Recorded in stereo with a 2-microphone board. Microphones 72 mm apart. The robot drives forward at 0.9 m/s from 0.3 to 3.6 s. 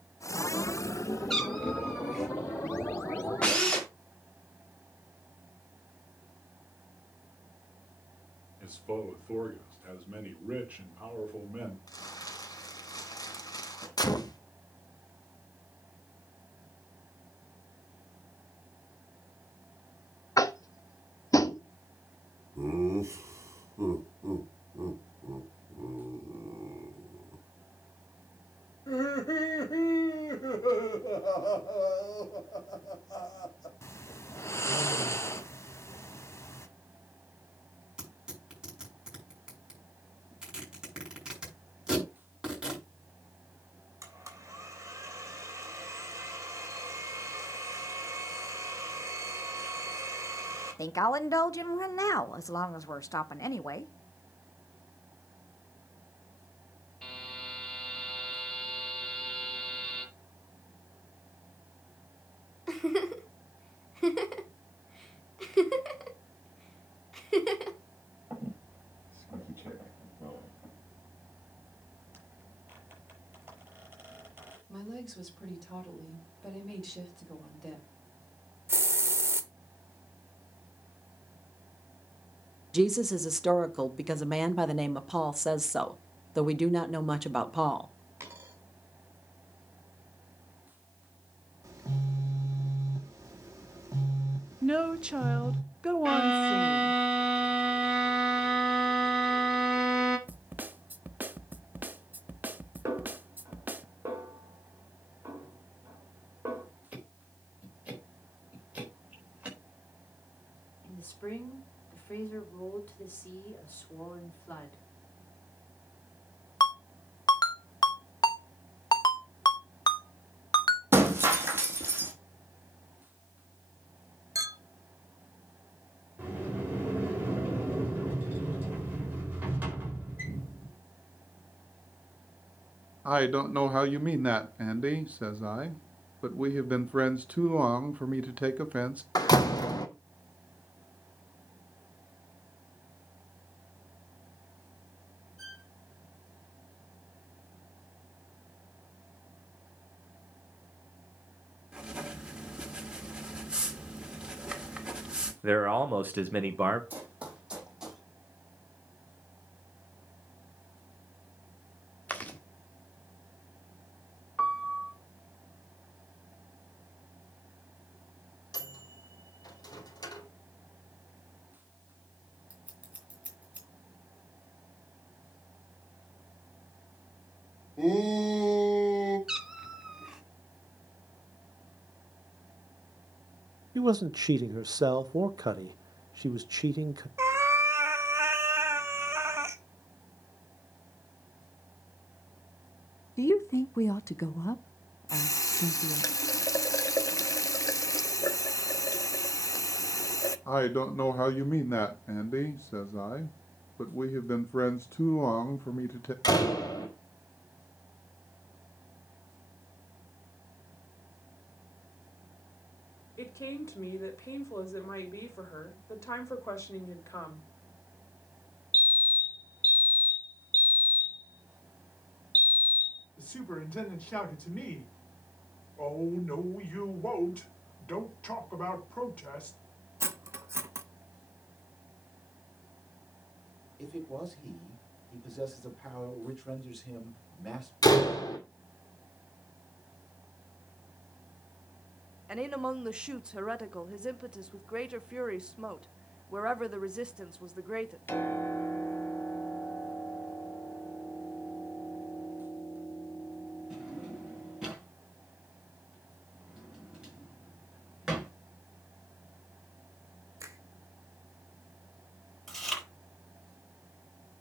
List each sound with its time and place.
1.3 s a cat meowing: centre (ahead or behind), 4.5 m
3.4 s a drill: 15° left (ahead or behind), 2.5 m
8.6 s a man speaking: 20° right (ahead or behind), 3.5 m
11.9 s crumpling: 65° left (ahead or behind), 3 m
14.0 s a gunshot: 70° left (ahead or behind), 1.0 m
20.4 s tapping: 55° left (ahead or behind), 0.8 m
22.6 s laughter: 45° right (ahead or behind), 3.5 m
28.9 s laughter: 70° left (ahead or behind), 3 m
33.8 s snoring: 45° left (ahead or behind), 1.2 m
38.0 s tearing paper: 10° right (ahead or behind), 6 m
44.0 s a blender: 45° right (ahead or behind), 3 m
50.8 s a woman speaking: 50° left (ahead or behind), 0.7 m
57.0 s a buzzer: 5° left (ahead or behind), 6 m
62.7 s a giggle: 5° left (ahead or behind), 1.6 m
68.3 s a squeak: 30° right (ahead or behind), 6 m
74.7 s a woman speaking: centre (ahead or behind), 5.5 m
78.7 s a hiss: 40° right (ahead or behind), 1.0 m
82.7 s a woman speaking: 5° right (ahead or behind), 1.1 m
88.2 s a dropped coin: 35° right (ahead or behind), 4 m
91.6 s a phone buzzing: 45° right (ahead or behind), 2 m
94.6 s a woman speaking: 15° right (ahead or behind), 0.6 m
96.0 s a violin: 10° right (ahead or behind), 2 m
100.3 s a snare drum: 25° right (ahead or behind), 0.6 m
102.8 s a snare drum: 35° right (ahead or behind), 4 m
106.9 s ticking: 20° right (ahead or behind), 4.5 m
110.8 s a woman speaking: 25° left (ahead or behind), 3.5 m
116.6 s a ringtone: 85° left, 0.9 m
120.9 s breaking glass: 35° right (ahead or behind), 2.5 m
124.3 s a clink: 55° right (ahead or behind), 0.9 m
126.2 s a sliding door: 25° right (ahead or behind), 4.5 m
133.1 s a man speaking: 20° right (ahead or behind), 0.8 m
139.2 s a door slam: 70° left (ahead or behind), 1.3 m
145.4 s a violin: centre (ahead or behind), 6.5 m
151.7 s writing: 15° right (ahead or behind), 2 m
155.4 s a man speaking: 30° right (ahead or behind), 0.9 m
156.9 s running footsteps: 25° right (ahead or behind), 3 m; by 158.0 s 5° right (ahead or behind), 3.5 m
162.1 s chewing: 25° left (ahead or behind), 1.6 m
164.4 s a piano: 5° left (ahead or behind), 0.6 m
168.5 s a microwave: 75° left (ahead or behind), 2.5 m
172.5 s scissors: 20° right (ahead or behind), 3 m
177.8 s a shout: 5° right (ahead or behind), 4 m
179.3 s a cat meowing: 10° right (ahead or behind), 1.5 m
183.8 s a man speaking: 70° right (ahead or behind), 0.7 m
187.2 s a cat meowing: 40° right (ahead or behind), 0.9 m
193.2 s a woman speaking: 45° left (ahead or behind), 0.6 m
195.1 s a running tap: 55° left (ahead or behind), 0.7 m
200.5 s a man speaking: 40° left (ahead or behind), 0.8 m
206.2 s a door slam: 75° left (ahead or behind), 3 m
213.2 s a woman speaking: 45° left (ahead or behind), 2.5 m
218.7 s a fire alarm: 20° left (ahead or behind), 4 m
223.2 s a woman speaking: 20° left (ahead or behind), 4 m
230.0 s cutlery clinking: 40° right (ahead or behind), 0.9 m
233.8 s a man speaking: centre (ahead or behind), 4 m
237.8 s a door slam: 70° left (ahead or behind), 3 m
242.3 s a woman speaking: 15° right (ahead or behind), 0.9 m
248.1 s a piano: 35° left (ahead or behind), 1.4 m
253.7 s a drawer: 10° right (ahead or behind), 5.5 m
260.4 s a finger snap: 45° right (ahead or behind), 3 m
262.5 s chewing: centre (ahead or behind), 6.5 m